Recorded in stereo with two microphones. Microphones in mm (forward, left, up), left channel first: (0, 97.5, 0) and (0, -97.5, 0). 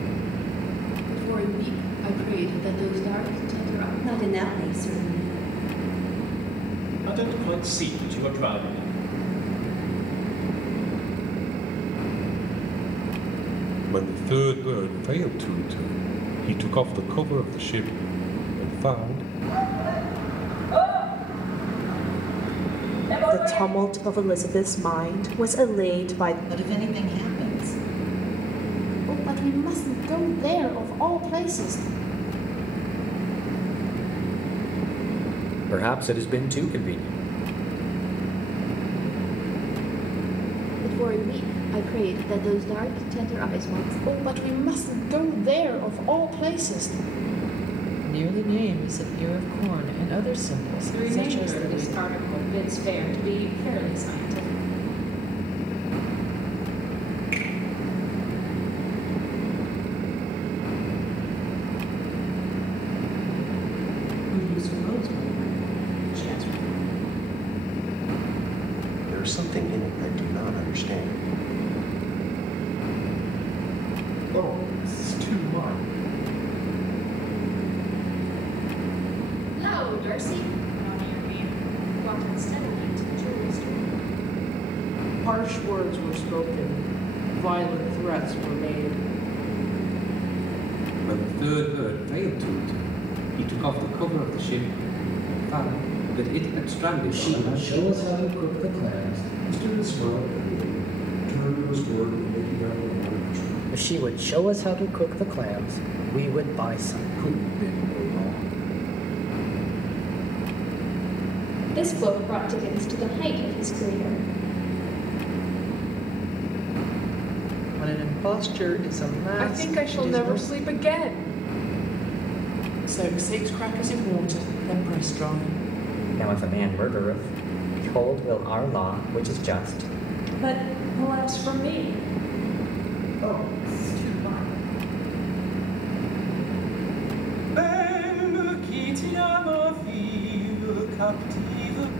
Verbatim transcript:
For a week, I prayed that those dark tender eyes... Not in that way, certainly. I don't quite see what you are driving at. When the third bird failed to return, he took off the cover of the ship and found... The tumult of Elizabeth's mind was allayed by... But if anything happens... Oh, but we mustn't go there, of all places. Perhaps it has been too convenient. But for a week, I prayed that those dark, tender eyes might... Oh, but we mustn't go there, of all places. Near the name is an ear of corn and other symbols, the such as the this article bids fair to be fairly scientific. Who do you suppose, she asked me. There is something in it I do not understand. Oh, this is too much. Darcy, on your beam, walked unsteadily into the jewelry store. Harsh words were spoken, violent threats were made. When the third bird failed to return, he took off the cover of the ship and found that it had stranded... She would show us how to equip the clans. The students smiled and turned to his word and making out the water. If she would show us how to cook the clams, we would buy some. Couldn't be no wrong. This book brought Dickens to the height of his career. When an imposture is a mask... I think I shall never sleep again. So six crackers in water, then press dry. Now if a man murdereth, behold will our law, which is just. But alas for me. Oh, this is too far. Ben chi ti amo vivo captivo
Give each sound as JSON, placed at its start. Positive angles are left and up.
{"t": 1.1, "sound": "a woman speaking", "side_deg": -60, "distance_m": 3.5}
{"t": 4.0, "sound": "a woman speaking", "side_deg": 0, "distance_m": 7.0}
{"t": 7.1, "sound": "a man speaking", "side_deg": -70, "distance_m": 3.5}
{"t": 13.9, "sound": "a man speaking", "side_deg": -35, "distance_m": 1.1}
{"t": 19.5, "sound": "a shout", "side_deg": -20, "distance_m": 6.0}
{"t": 23.3, "sound": "a woman speaking", "side_deg": 15, "distance_m": 0.9}
{"t": 26.5, "sound": "a woman speaking", "side_deg": -35, "distance_m": 3.0}
{"t": 29.1, "sound": "a woman speaking", "side_deg": -15, "distance_m": 2.5}
{"t": 35.7, "sound": "a man speaking", "side_deg": 10, "distance_m": 0.8}
{"t": 40.8, "sound": "a woman speaking", "side_deg": -5, "distance_m": 0.9}
{"t": 44.1, "sound": "a woman speaking", "side_deg": -40, "distance_m": 1.3}
{"t": 48.0, "sound": "a woman speaking", "side_deg": -40, "distance_m": 1.2}
{"t": 50.9, "sound": "a woman speaking", "side_deg": -25, "distance_m": 4.5}
{"t": 57.3, "sound": "a finger snap", "side_deg": -75, "distance_m": 5.5}
{"t": 64.3, "sound": "a woman speaking", "side_deg": 5, "distance_m": 7.0}
{"t": 69.1, "sound": "a man speaking", "side_deg": -25, "distance_m": 1.9}
{"t": 74.3, "sound": "a man speaking", "side_deg": -55, "distance_m": 4.0}
{"t": 79.6, "sound": "a woman speaking", "side_deg": -65, "distance_m": 4.5}
{"t": 85.2, "sound": "a woman speaking", "side_deg": 0, "distance_m": 3.0}
{"t": 91.0, "sound": "a man speaking", "side_deg": -25, "distance_m": 4.5}
{"t": 97.1, "sound": "a man speaking", "side_deg": -50, "distance_m": 4.0}
{"t": 99.5, "sound": "a man speaking", "side_deg": -75, "distance_m": 7.5}
{"t": 103.7, "sound": "a man speaking", "side_deg": -15, "distance_m": 1.0}
{"t": 107.2, "sound": "a man speaking", "side_deg": -20, "distance_m": 1.6}
{"t": 111.8, "sound": "a woman speaking", "side_deg": 0, "distance_m": 7.0}
{"t": 117.8, "sound": "a woman speaking", "side_deg": 5, "distance_m": 1.5}
{"t": 119.4, "sound": "a woman speaking", "side_deg": 5, "distance_m": 1.3}
{"t": 122.9, "sound": "a woman speaking", "side_deg": -10, "distance_m": 2.5}
{"t": 126.2, "sound": "a man speaking", "side_deg": 25, "distance_m": 1.5}
{"t": 130.4, "sound": "a woman speaking", "side_deg": -25, "distance_m": 4.5}
{"t": 133.2, "sound": "a man speaking", "side_deg": -65, "distance_m": 3.0}
{"t": 137.6, "sound": "dripping", "side_deg": -75, "distance_m": 0.6}